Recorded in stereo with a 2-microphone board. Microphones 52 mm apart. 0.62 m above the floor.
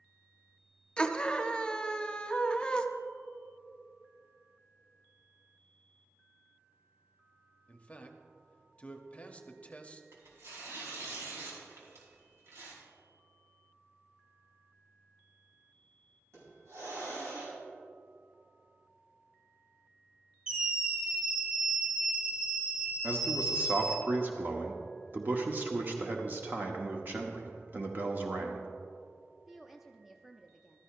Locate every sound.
1.0 s a scream: 20° left (ahead or behind), 0.8 m
7.7 s a man speaking: 25° left (ahead or behind), 0.8 m
10.1 s tearing paper: 60° right (ahead or behind), 2.5 m
16.3 s a hiss: 75° right (ahead or behind), 5 m
20.5 s a scream: 20° right (ahead or behind), 1.0 m
23.0 s a man speaking: 40° right (ahead or behind), 1.0 m
29.5 s a woman speaking: 5° right (ahead or behind), 0.6 m